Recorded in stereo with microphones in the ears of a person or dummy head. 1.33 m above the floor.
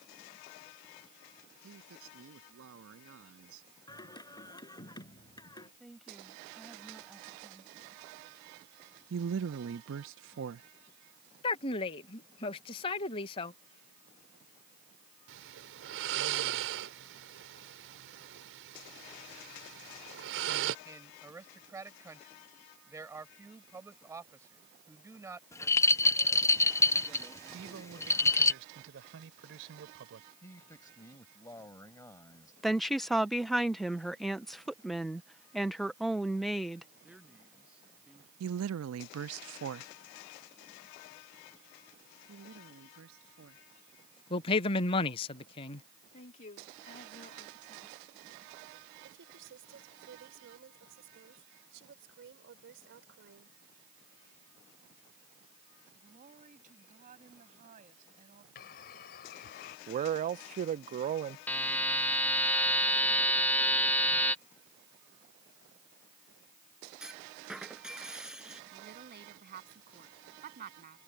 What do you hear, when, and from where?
1.6 s a man speaking: 70° right (ahead or behind)
3.9 s singing: 25° left (ahead or behind)
5.8 s a woman speaking: 5° left (ahead or behind)
9.1 s a woman speaking: 70° right (ahead or behind)
11.4 s a woman speaking: 30° left (ahead or behind)
15.3 s snoring: 60° right (ahead or behind)
20.9 s a man speaking: 15° right (ahead or behind)
25.5 s a rattle: 15° left (ahead or behind)
27.5 s a man speaking: 65° right (ahead or behind)
30.4 s a man speaking: 20° left (ahead or behind)
32.6 s a woman speaking: centre (ahead or behind)
37.0 s a man speaking: 5° right (ahead or behind)
38.4 s a woman speaking: 75° right (ahead or behind)
42.3 s a woman speaking: 75° right (ahead or behind)
44.3 s a man speaking: 25° left (ahead or behind)
46.1 s a woman speaking: 45° left (ahead or behind)
49.0 s a woman speaking: 65° right (ahead or behind)
56.0 s a woman speaking: 40° right (ahead or behind)
58.5 s a bird: 50° left (ahead or behind)
59.9 s a man speaking: 40° right (ahead or behind)
61.5 s a buzzer: 10° left (ahead or behind)
67.0 s a clunk: centre (ahead or behind)
68.7 s a woman speaking: 50° right (ahead or behind)